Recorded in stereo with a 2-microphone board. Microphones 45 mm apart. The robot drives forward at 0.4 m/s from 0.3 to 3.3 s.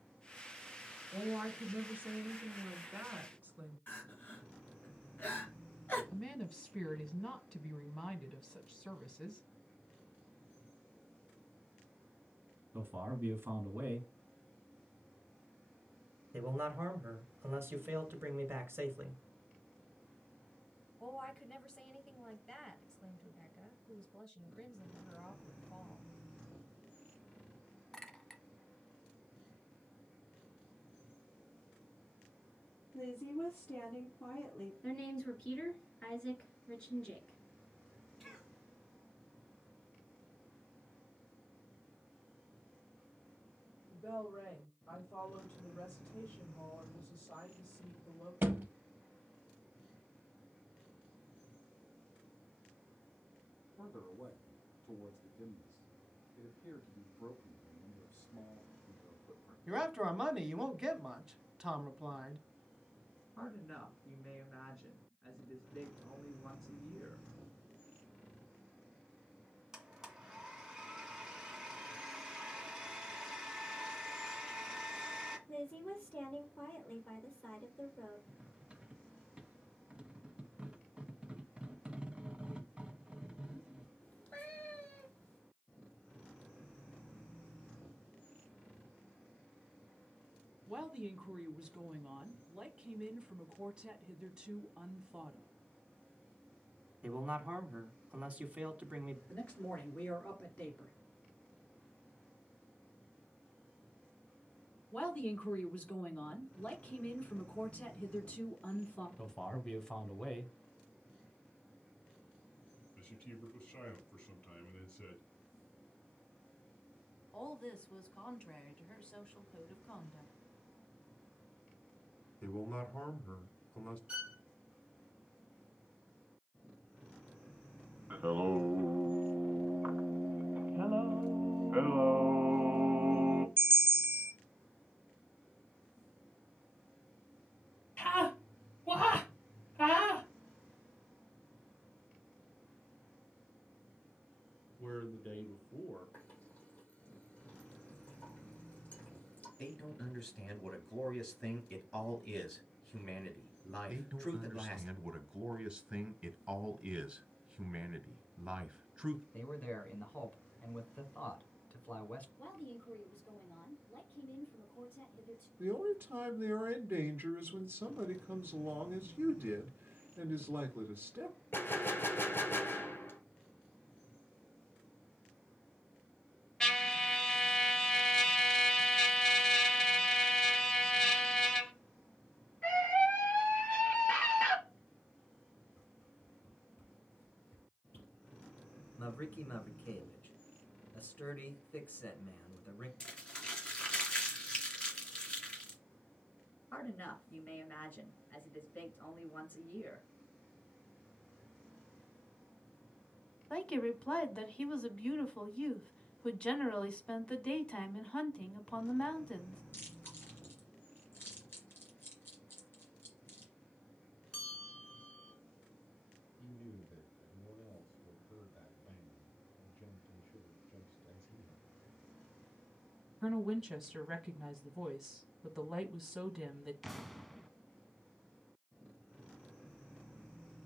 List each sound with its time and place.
1.1 s a woman speaking: 35° right (ahead or behind), 2.5 m; by 3.8 s 45° right (ahead or behind), 1.8 m
3.9 s crying: 45° left (ahead or behind), 2.5 m
6.1 s a woman speaking: 5° left (ahead or behind), 1.4 m
12.7 s a man speaking: 55° right (ahead or behind), 2.5 m
16.3 s a man speaking: 65° right (ahead or behind), 2 m
21.0 s a woman speaking: 5° left (ahead or behind), 1.2 m
27.9 s a clink: 15° left (ahead or behind), 0.8 m
32.9 s a woman speaking: 50° left (ahead or behind), 4.5 m
34.8 s a woman speaking: 20° left (ahead or behind), 3.5 m
38.2 s a cough: 5° left (ahead or behind), 2.5 m
43.9 s a woman speaking: 35° left (ahead or behind), 5.5 m
48.4 s a thud: 55° right (ahead or behind), 1.5 m
53.8 s a man speaking: 45° left (ahead or behind), 5 m
59.7 s a man speaking: 15° right (ahead or behind), 1.0 m
63.4 s a woman speaking: 5° left (ahead or behind), 3 m
69.7 s a blender: 10° right (ahead or behind), 1.6 m
75.5 s a woman speaking: 35° left (ahead or behind), 3.5 m
78.3 s cutlery clinking: 25° right (ahead or behind), 0.8 m
84.0 s a cat meowing: 35° left (ahead or behind), 1.7 m
90.7 s a woman speaking: 20° right (ahead or behind), 1.2 m
97.0 s a man speaking: 35° right (ahead or behind), 1.4 m
99.3 s a man speaking: 25° left (ahead or behind), 2.5 m
104.9 s a woman speaking: 30° left (ahead or behind), 1.8 m
109.2 s a man speaking: 15° left (ahead or behind), 1.2 m
113.0 s a man speaking: 25° left (ahead or behind), 4 m
117.3 s a woman speaking: 25° left (ahead or behind), 1.4 m
122.4 s a man speaking: 30° left (ahead or behind), 2 m
124.1 s a violin: 25° right (ahead or behind), 1.1 m
128.1 s singing: 40° right (ahead or behind), 0.8 m
133.6 s a bell: 60° right (ahead or behind), 0.9 m
138.0 s a scream: 30° left (ahead or behind), 5.5 m
144.8 s a man speaking: 30° left (ahead or behind), 4.5 m
146.1 s a running tap: 35° left (ahead or behind), 4 m
149.6 s a man speaking: 15° left (ahead or behind), 3 m
153.9 s a man speaking: 30° right (ahead or behind), 1.8 m
159.3 s a man speaking: 30° left (ahead or behind), 1.7 m
162.4 s a woman speaking: 45° left (ahead or behind), 4.5 m
165.6 s a man speaking: 50° right (ahead or behind), 1.6 m
171.5 s a gunshot: 55° left (ahead or behind), 1.5 m
176.6 s a trumpet: 10° left (ahead or behind), 1.1 m
182.6 s a scream: 35° left (ahead or behind), 3.5 m
185.8 s a whoosh: 55° left (ahead or behind), 4 m
189.0 s a man speaking: 40° left (ahead or behind), 1.9 m
193.0 s crumpling: 25° left (ahead or behind), 2.5 m
196.7 s a woman speaking: 40° left (ahead or behind), 2.5 m
203.5 s a woman speaking: 25° left (ahead or behind), 1.1 m
209.7 s chewing: 50° left (ahead or behind), 3.5 m
214.3 s a bell: 20° left (ahead or behind), 3 m
216.4 s a man speaking: 40° left (ahead or behind), 3.5 m
223.2 s a woman speaking: 5° right (ahead or behind), 1.4 m
226.8 s an explosion: centre (ahead or behind), 0.5 m